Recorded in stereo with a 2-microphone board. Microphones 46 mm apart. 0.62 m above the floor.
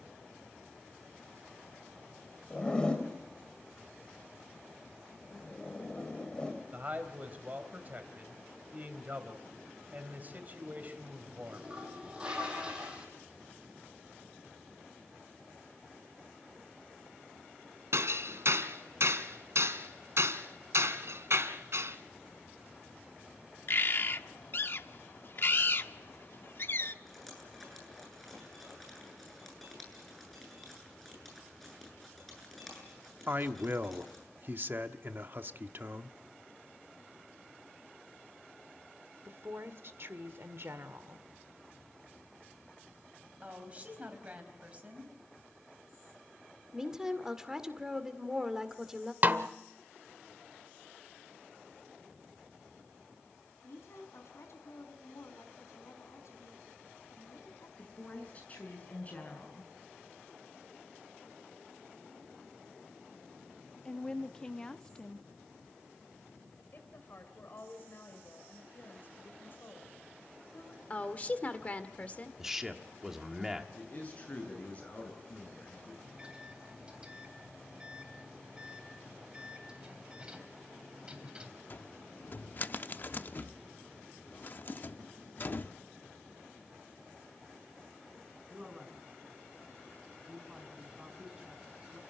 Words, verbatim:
The hive was well protected, being doubled, and the situation was warm. "I will," he said in a husky tone. The forest trees in general. Oh, she's not a grand person. Meantime, I'll try to grow a bit more like what you love. Meantime, I'll try to grow a bit more like what you love to do. The forest trees in general. And when the king asked him, if the heart were always malleable and the feelings could be consoled. Oh, she's not a grand person. The ship was a mess. It is true that he was out of humor and couldn't. You are right, Father. We find in the Prophet's chapters what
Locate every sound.
2.5 s a zipper: 20° left (ahead or behind), 3.5 m
6.7 s a man speaking: 40° right (ahead or behind), 3 m
11.5 s a toilet flushing: 20° right (ahead or behind), 6 m
17.9 s hammering: 75° right (ahead or behind), 1.3 m
23.7 s a bird: 50° left (ahead or behind), 0.6 m
27.1 s dripping: 5° left (ahead or behind), 8 m
33.3 s a man speaking: 50° right (ahead or behind), 1.2 m
39.2 s a woman speaking: 60° right (ahead or behind), 1.7 m
43.4 s a woman speaking: 30° right (ahead or behind), 4.5 m
46.7 s a woman speaking: 10° right (ahead or behind), 2 m
49.2 s a snare drum: 45° right (ahead or behind), 0.9 m
53.6 s a woman speaking: 80° left, 4.5 m
57.8 s a woman speaking: 30° left (ahead or behind), 7 m
63.9 s a woman speaking: 15° left (ahead or behind), 0.7 m
66.7 s a woman speaking: 50° left (ahead or behind), 3 m
70.9 s a woman speaking: 30° left (ahead or behind), 1.7 m
72.4 s a man speaking: 10° right (ahead or behind), 1.8 m
73.7 s a man speaking: 30° left (ahead or behind), 7 m
76.0 s a microwave: 20° right (ahead or behind), 3 m
81.7 s a cupboard door: 45° left (ahead or behind), 0.6 m
88.5 s a man speaking: 15° right (ahead or behind), 5.5 m